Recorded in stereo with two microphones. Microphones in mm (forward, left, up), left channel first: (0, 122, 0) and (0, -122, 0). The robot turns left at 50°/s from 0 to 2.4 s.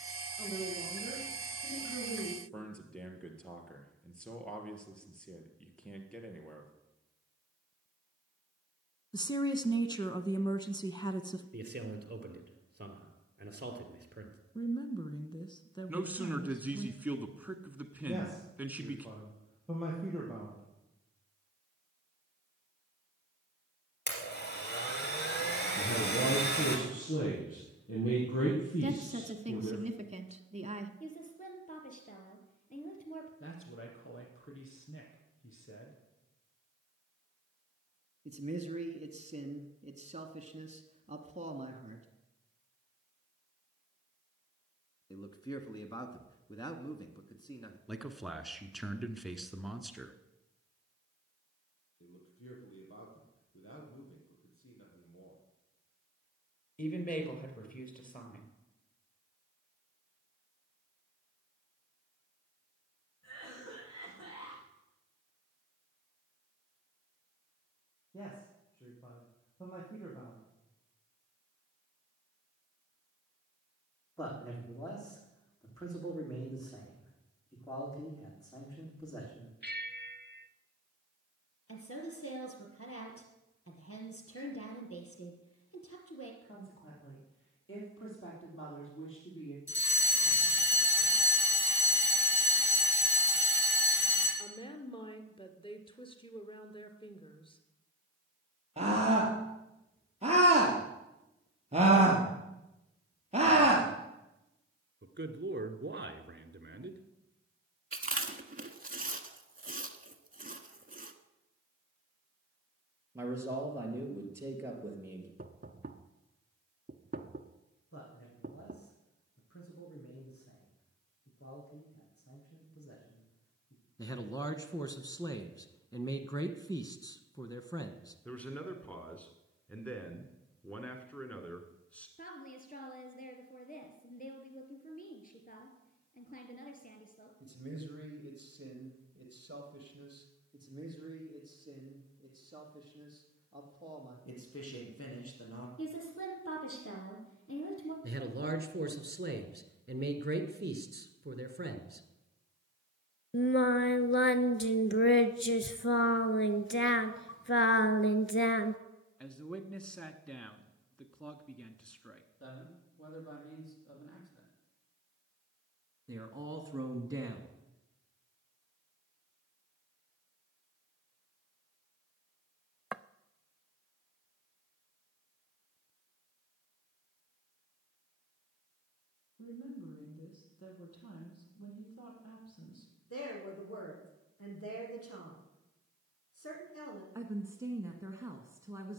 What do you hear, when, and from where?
0.4 s a woman speaking: 175° right, 6 m; by 2.4 s 85° left, 6 m
2.5 s a man speaking: 5° left (ahead or behind), 2.5 m
9.1 s a woman speaking: 15° left (ahead or behind), 1.0 m
11.5 s a man speaking: 40° right (ahead or behind), 2.5 m
14.6 s a woman speaking: 20° left (ahead or behind), 1.2 m
15.9 s a man speaking: 5° right (ahead or behind), 1.2 m
18.1 s a man speaking: centre (ahead or behind), 3 m
24.1 s a blender: 40° left (ahead or behind), 3.5 m
25.8 s a man speaking: 70° left (ahead or behind), 4 m
28.8 s a woman speaking: 25° right (ahead or behind), 1.1 m
31.0 s a woman speaking: 30° left (ahead or behind), 3.5 m
33.4 s a man speaking: 55° left (ahead or behind), 3.5 m
38.2 s a man speaking: 25° right (ahead or behind), 1.3 m
45.1 s a man speaking: 15° left (ahead or behind), 1.4 m
47.9 s a man speaking: centre (ahead or behind), 1.2 m
52.0 s a man speaking: 60° left (ahead or behind), 4 m
56.8 s a woman speaking: 35° left (ahead or behind), 3 m
63.2 s a cough: 80° left, 9 m
68.1 s a man speaking: 15° left (ahead or behind), 4.5 m
74.2 s a man speaking: 15° left (ahead or behind), 8.5 m
79.6 s a bell: 40° right (ahead or behind), 1.0 m
81.7 s a woman speaking: 65° left (ahead or behind), 3.5 m
86.4 s a woman speaking: 50° left (ahead or behind), 4.5 m
89.7 s a fire alarm: 45° left (ahead or behind), 6 m
94.4 s a woman speaking: 20° left (ahead or behind), 1.8 m
98.8 s a scream: 25° right (ahead or behind), 3.5 m
105.0 s a man speaking: 45° right (ahead or behind), 1.4 m
107.9 s chewing: 35° right (ahead or behind), 1.2 m
113.2 s a man speaking: 10° right (ahead or behind), 3.5 m
115.4 s knocking: 35° right (ahead or behind), 0.9 m
117.9 s a man speaking: 60° left (ahead or behind), 5.5 m
124.0 s a man speaking: 15° left (ahead or behind), 1.2 m
128.2 s a man speaking: 5° left (ahead or behind), 1.7 m
132.2 s a woman speaking: 35° left (ahead or behind), 2.5 m
137.4 s a man speaking: 45° right (ahead or behind), 4 m
140.5 s a man speaking: 15° right (ahead or behind), 5 m
144.2 s a man speaking: 65° left (ahead or behind), 4 m
145.8 s a woman speaking: 55° left (ahead or behind), 4 m
148.0 s a man speaking: 40° right (ahead or behind), 1.4 m
153.3 s singing: 50° left (ahead or behind), 0.8 m
159.2 s a man speaking: 5° left (ahead or behind), 1.2 m
162.4 s a man speaking: 60° left (ahead or behind), 5.5 m
166.1 s a man speaking: 15° right (ahead or behind), 1.5 m
172.9 s footsteps: 5° right (ahead or behind), 0.5 m
179.4 s a woman speaking: 75° left (ahead or behind), 4.5 m
183.1 s a woman speaking: 65° left (ahead or behind), 5 m
187.2 s a woman speaking: 10° right (ahead or behind), 1.3 m